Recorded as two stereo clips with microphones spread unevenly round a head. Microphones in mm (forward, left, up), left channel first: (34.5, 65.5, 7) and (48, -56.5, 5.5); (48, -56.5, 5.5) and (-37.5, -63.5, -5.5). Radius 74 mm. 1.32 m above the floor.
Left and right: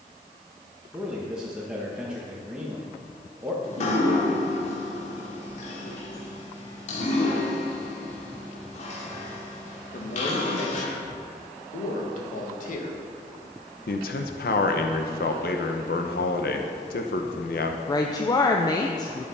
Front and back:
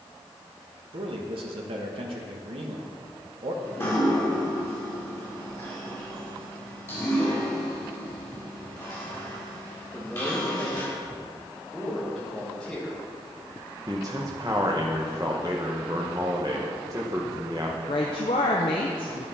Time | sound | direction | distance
0.9 | a man speaking | 170° right | 1.4 m
3.6 | dripping | 75° left | 1.9 m
9.9 | a man speaking | 90° left | 2.0 m
13.9 | a man speaking | 115° left | 0.8 m
17.9 | a woman speaking | 40° left | 0.7 m